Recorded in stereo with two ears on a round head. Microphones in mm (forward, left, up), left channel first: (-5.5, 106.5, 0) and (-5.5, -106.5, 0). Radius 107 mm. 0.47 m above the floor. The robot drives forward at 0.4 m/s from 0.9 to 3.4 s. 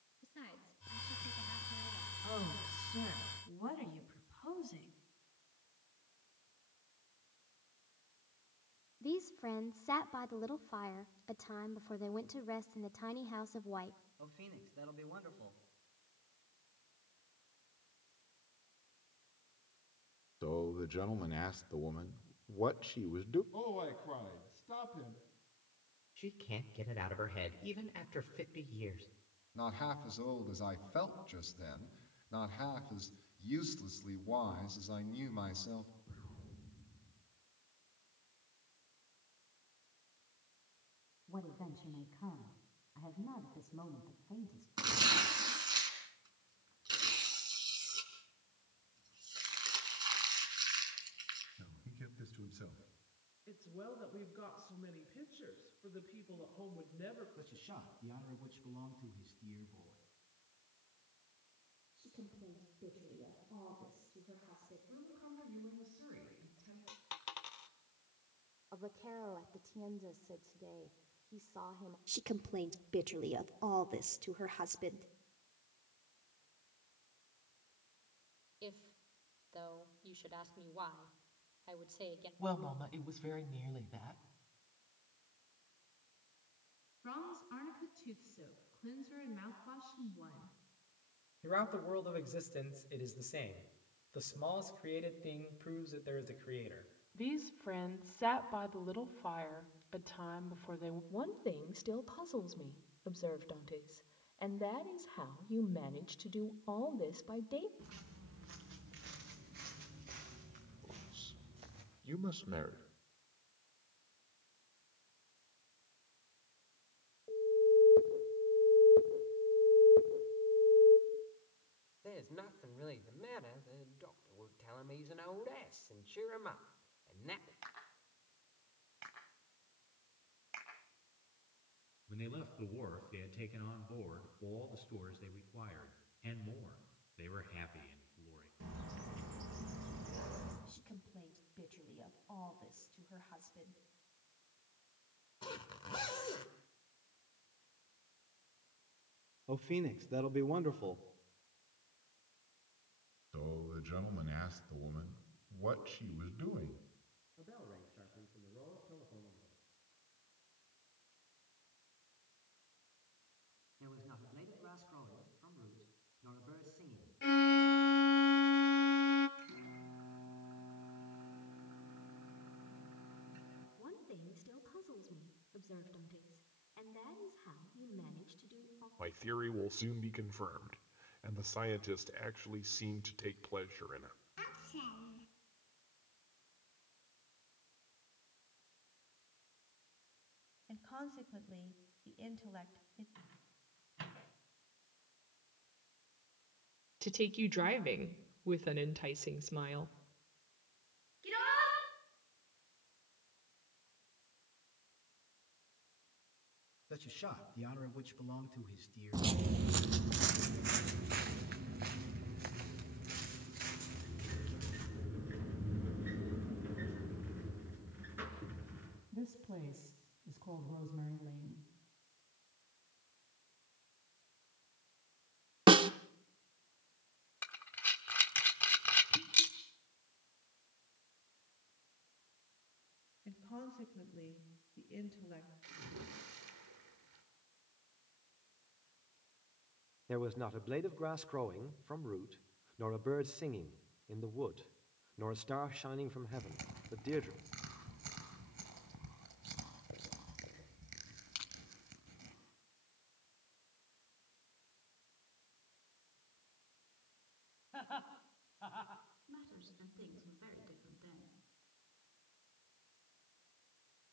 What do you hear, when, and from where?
0.2 s a woman speaking: 50° left (ahead or behind), 6.5 m; by 2.1 s 55° left (ahead or behind), 6 m
2.2 s a woman speaking: 55° left (ahead or behind), 3.5 m; by 4.9 s 60° left (ahead or behind), 3.5 m
9.0 s a woman speaking: 15° left (ahead or behind), 0.7 m
14.2 s a man speaking: 65° right (ahead or behind), 2 m
20.4 s a man speaking: 20° left (ahead or behind), 0.8 m
23.5 s a man speaking: 25° left (ahead or behind), 3 m
26.2 s a man speaking: 30° left (ahead or behind), 1.7 m
29.6 s a man speaking: 50° left (ahead or behind), 3 m
36.1 s an explosion: 15° left (ahead or behind), 4.5 m
41.3 s a woman speaking: 15° left (ahead or behind), 3 m
44.8 s tearing paper: 20° right (ahead or behind), 3 m
51.6 s a man speaking: 50° right (ahead or behind), 3 m
53.5 s a woman speaking: 10° left (ahead or behind), 7 m
57.4 s a man speaking: 20° right (ahead or behind), 5 m
62.0 s a woman speaking: 20° right (ahead or behind), 7 m
64.9 s a woman speaking: 75° right (ahead or behind), 7 m
66.9 s a dropped coin: 80° left, 1.6 m
68.7 s a woman speaking: 15° right (ahead or behind), 1.1 m
72.1 s a woman speaking: 30° right (ahead or behind), 0.8 m
78.6 s a woman speaking: 20° right (ahead or behind), 1.4 m
82.4 s a woman speaking: 5° left (ahead or behind), 2.5 m
87.0 s a woman speaking: 50° left (ahead or behind), 5 m
91.4 s a man speaking: 35° left (ahead or behind), 2.5 m
97.2 s a woman speaking: 10° left (ahead or behind), 1.5 m
101.1 s a woman speaking: 20° left (ahead or behind), 1.5 m
107.8 s footsteps: 65° right (ahead or behind), 4 m; by 111.8 s 25° right (ahead or behind), 7.5 m
110.8 s a man speaking: 20° right (ahead or behind), 1.2 m
117.3 s an alarm: 20° left (ahead or behind), 3.5 m
122.0 s a man speaking: 5° left (ahead or behind), 1.8 m
127.6 s a clap: 75° right (ahead or behind), 9.5 m
132.1 s a man speaking: 40° left (ahead or behind), 5 m
138.6 s a bird: 50° right (ahead or behind), 9 m
140.7 s a woman speaking: 5° left (ahead or behind), 3 m
145.4 s a zipper: 20° left (ahead or behind), 1.5 m
149.5 s a man speaking: 30° right (ahead or behind), 1.2 m
153.3 s a man speaking: 65° right (ahead or behind), 2.5 m
157.4 s a man speaking: 5° left (ahead or behind), 6 m
163.8 s a man speaking: 70° right (ahead or behind), 5 m
167.2 s a violin: 45° left (ahead or behind), 1.5 m
169.4 s a microwave: 80° right, 8 m
173.8 s a woman speaking: 60° left (ahead or behind), 4 m
179.0 s a man speaking: 10° right (ahead or behind), 1.1 m
184.4 s a child speaking: 40° left (ahead or behind), 3 m
190.7 s a woman speaking: centre (ahead or behind), 2 m
193.2 s a microwave: 55° right (ahead or behind), 3.5 m
197.0 s a woman speaking: 30° right (ahead or behind), 1.1 m
201.2 s a shout: 40° right (ahead or behind), 7 m
206.9 s a man speaking: 50° left (ahead or behind), 2.5 m
209.1 s footsteps: 15° right (ahead or behind), 0.6 m; by 214.8 s 35° right (ahead or behind), 5.5 m
213.8 s a sliding door: 10° right (ahead or behind), 4 m
219.1 s a woman speaking: 25° right (ahead or behind), 2.5 m
225.7 s a snare drum: 20° right (ahead or behind), 0.7 m
227.4 s breathing: 10° left (ahead or behind), 1.6 m
233.2 s a woman speaking: 40° left (ahead or behind), 7.5 m
235.6 s a splash: 90° right, 3.5 m
240.1 s a man speaking: 5° right (ahead or behind), 0.9 m
246.3 s chewing: 85° right, 4.5 m
251.3 s crushing: 70° left (ahead or behind), 1.4 m
257.7 s laughter: 5° left (ahead or behind), 4 m
259.3 s a woman speaking: 75° right (ahead or behind), 5 m